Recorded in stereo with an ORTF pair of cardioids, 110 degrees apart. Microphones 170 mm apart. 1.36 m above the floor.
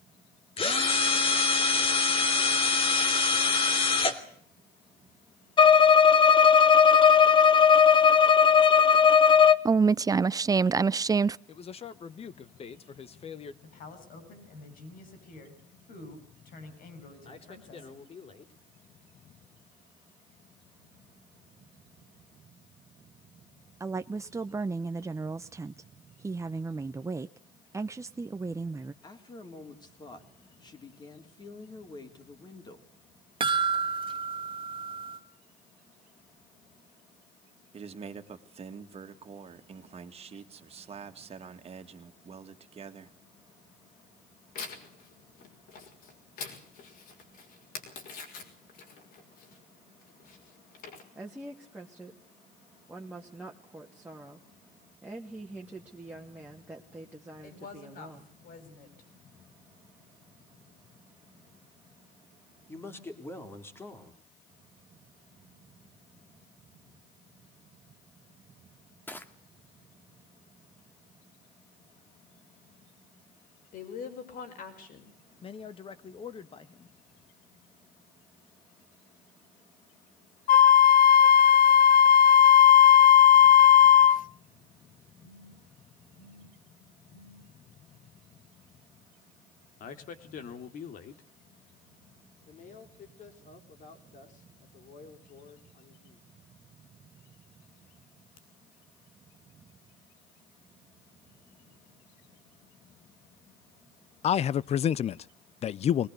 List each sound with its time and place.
0.6 s a drill: 35° left, 3 m
5.6 s a violin: 30° left, 1.0 m
9.7 s a woman speaking: 25° right, 0.5 m
11.5 s a man speaking: 40° left, 1.6 m
13.6 s a man speaking: 65° left, 7 m
17.2 s a man speaking: 35° left, 4.5 m
23.8 s a woman speaking: 20° right, 0.8 m
29.0 s a woman speaking: 25° left, 3.5 m
33.4 s a chime: 35° right, 1.5 m
37.7 s a man speaking: 40° right, 2.5 m
44.5 s tearing paper: 65° left, 6 m
51.1 s a woman speaking: 10° right, 2.5 m
57.4 s a woman speaking: 65° left, 6.5 m
62.7 s a man speaking: 15° left, 4 m
69.1 s crushing: 10° left, 1.9 m
73.7 s a woman speaking: 60° left, 5.5 m
75.4 s a man speaking: 35° left, 1.6 m
80.5 s a flute: 65° left, 0.7 m
85.2 s a phone buzzing: 65° left, 7 m
89.8 s a man speaking: 60° left, 3 m
92.5 s a man speaking: 50° left, 5 m
98.4 s a finger snap: 70° left, 8.5 m
104.2 s a man speaking: 45° left, 0.7 m